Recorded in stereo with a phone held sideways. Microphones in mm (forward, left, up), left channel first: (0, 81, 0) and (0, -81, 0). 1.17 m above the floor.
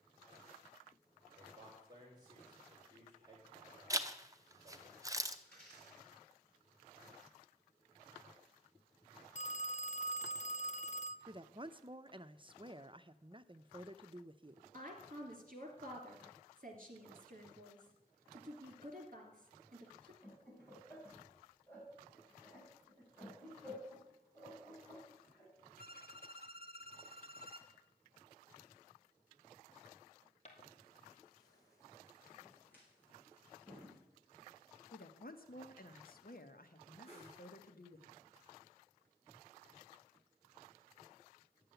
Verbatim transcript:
Do that once more, and I swear I have nothing further to do with you. I promised your father, said she in a stern voice, to give you good advice and to Do that once more, and I swear I have nothing further to do with you.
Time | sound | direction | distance
1.4 | a man speaking | 25° right (ahead or behind) | 5 m
3.9 | a zipper | 20° right (ahead or behind) | 0.7 m
5.5 | a dropped coin | 10° left (ahead or behind) | 7 m
9.3 | a phone ringing | 45° left (ahead or behind) | 0.5 m
11.3 | a woman speaking | 30° right (ahead or behind) | 0.6 m
14.7 | a woman speaking | 55° right (ahead or behind) | 3 m
20.2 | laughter | 15° left (ahead or behind) | 7.5 m
25.8 | a violin | 75° left (ahead or behind) | 1.1 m
30.4 | footsteps | 45° left (ahead or behind) | 2.5 m
34.9 | a woman speaking | 65° left (ahead or behind) | 1.2 m
37.0 | a whoosh | 40° left (ahead or behind) | 7 m